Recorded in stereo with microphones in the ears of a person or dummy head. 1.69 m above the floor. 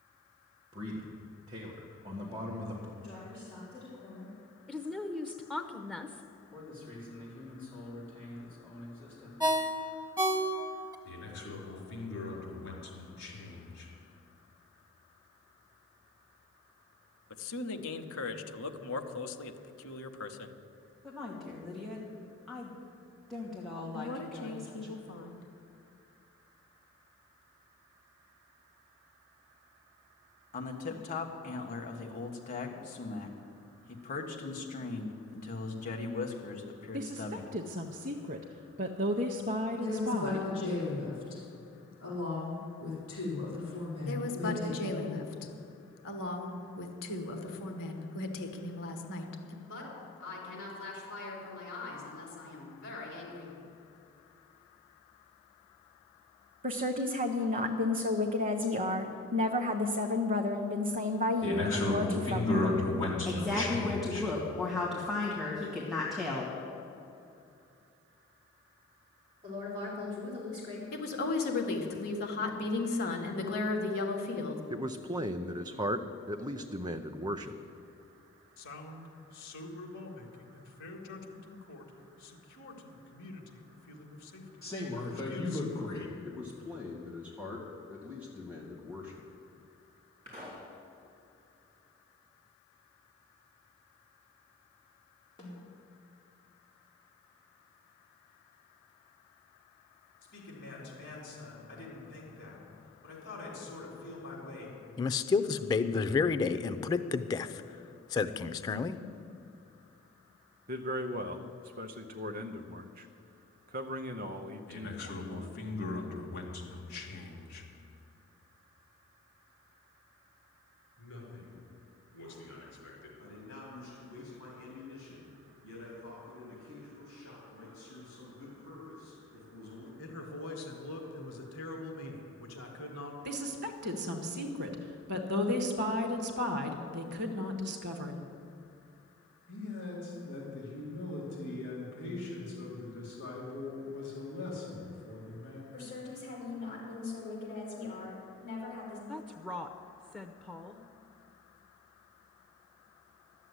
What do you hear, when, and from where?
0.7 s a man speaking: 25° right (ahead or behind), 1.5 m
3.0 s a woman speaking: 5° left (ahead or behind), 4.5 m
4.7 s a woman speaking: centre (ahead or behind), 0.8 m
6.5 s a man speaking: 10° left (ahead or behind), 4.5 m
9.4 s a ringtone: 15° right (ahead or behind), 1.0 m
11.1 s a man speaking: 80° left, 4.5 m
17.3 s a man speaking: 70° left (ahead or behind), 0.8 m
21.0 s a woman speaking: centre (ahead or behind), 2.5 m
23.9 s a woman speaking: 70° left (ahead or behind), 0.7 m
30.5 s a man speaking: 40° left (ahead or behind), 1.6 m
36.9 s a woman speaking: 40° right (ahead or behind), 0.6 m
39.8 s a woman speaking: 80° left, 4.5 m
44.1 s a woman speaking: 70° left (ahead or behind), 1.2 m
49.6 s a woman speaking: 60° left (ahead or behind), 4.5 m
56.6 s a woman speaking: 40° right (ahead or behind), 1.0 m
61.4 s a man speaking: 15° left (ahead or behind), 3.5 m
63.2 s a woman speaking: centre (ahead or behind), 2.0 m
69.4 s a woman speaking: 20° right (ahead or behind), 4 m
70.9 s a woman speaking: 50° left (ahead or behind), 1.8 m
74.7 s a man speaking: 25° right (ahead or behind), 0.6 m
78.6 s a man speaking: 65° left (ahead or behind), 1.7 m
84.6 s a man speaking: 15° left (ahead or behind), 3 m
86.2 s a man speaking: 10° right (ahead or behind), 2 m
90.2 s a pop: 30° right (ahead or behind), 4 m
95.4 s a snare drum: 20° left (ahead or behind), 3.5 m
100.2 s a man speaking: 60° left (ahead or behind), 4 m
105.0 s a man speaking: 25° left (ahead or behind), 0.6 m
110.7 s a man speaking: 40° right (ahead or behind), 0.8 m
114.7 s a man speaking: 50° left (ahead or behind), 2 m
121.0 s a man speaking: 80° left, 5 m
123.2 s a man speaking: 75° left (ahead or behind), 3 m
130.0 s a man speaking: 85° left, 1.2 m
133.2 s a woman speaking: 60° right (ahead or behind), 1.2 m
139.5 s a man speaking: 55° left (ahead or behind), 2 m
145.7 s a woman speaking: 40° left (ahead or behind), 5.5 m
149.1 s a woman speaking: centre (ahead or behind), 0.7 m